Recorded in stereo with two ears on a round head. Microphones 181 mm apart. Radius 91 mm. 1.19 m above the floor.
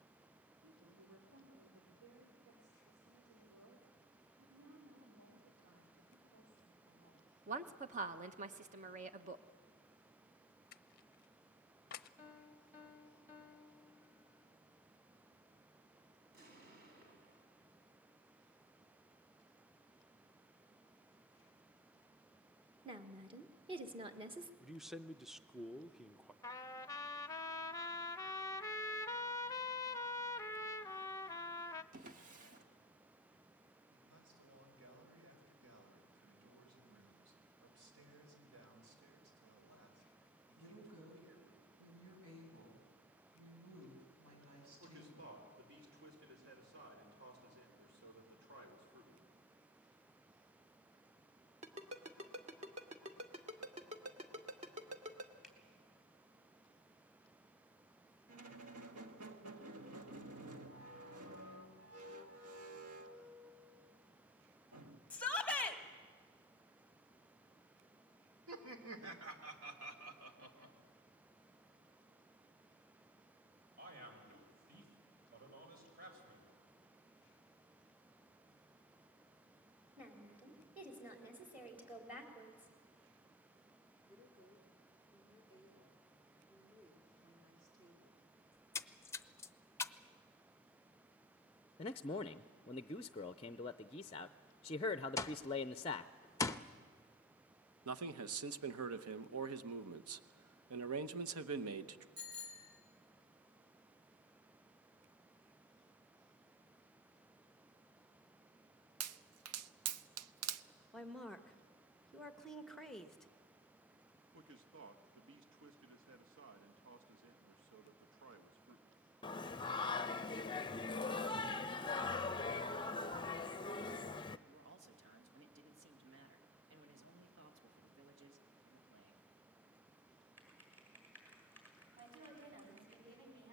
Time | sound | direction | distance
0.6 | a woman speaking | 80° right | 3 m
7.5 | a woman speaking | 35° right (ahead or behind) | 1.1 m
10.7 | crushing | 45° left (ahead or behind) | 0.6 m
12.2 | a piano | 10° right (ahead or behind) | 2 m
16.3 | an explosion | 50° right (ahead or behind) | 4 m
22.9 | a woman speaking | 25° right (ahead or behind) | 1.5 m
24.6 | a man speaking | centre (ahead or behind) | 0.7 m
26.4 | a trumpet | 15° left (ahead or behind) | 0.6 m
31.9 | a drawer | 40° right (ahead or behind) | 1.5 m
33.9 | a man speaking | 80° right | 5 m
40.6 | a woman speaking | 85° right | 8 m
44.8 | a man speaking | 50° right (ahead or behind) | 4.5 m
51.6 | a ringtone | 30° right (ahead or behind) | 1.6 m
55.4 | a finger snap | centre (ahead or behind) | 3 m
58.3 | a squeak | 85° right | 1.6 m
65.1 | a shout | 5° left (ahead or behind) | 1.9 m
68.5 | laughter | 70° right (ahead or behind) | 3 m
73.8 | a man speaking | 45° right (ahead or behind) | 5.5 m
80.0 | a woman speaking | 10° right (ahead or behind) | 4 m
84.0 | a woman speaking | 25° right (ahead or behind) | 2.5 m
88.5 | a splash | 15° left (ahead or behind) | 0.6 m
91.8 | a man speaking | 25° left (ahead or behind) | 0.5 m
95.2 | an alarm clock | 15° left (ahead or behind) | 0.7 m
97.8 | a man speaking | 75° right (ahead or behind) | 0.9 m
102.2 | a bicycle bell | 75° right (ahead or behind) | 4 m
109.0 | a pop | 90° right | 0.7 m
110.9 | a woman speaking | centre (ahead or behind) | 1.1 m
114.3 | a man speaking | 70° right (ahead or behind) | 1.3 m
119.2 | singing | 25° left (ahead or behind) | 0.6 m
124.5 | a man speaking | 60° right (ahead or behind) | 2 m
130.4 | typing on a keyboard | 10° right (ahead or behind) | 5.5 m
131.9 | a woman speaking | 25° right (ahead or behind) | 10 m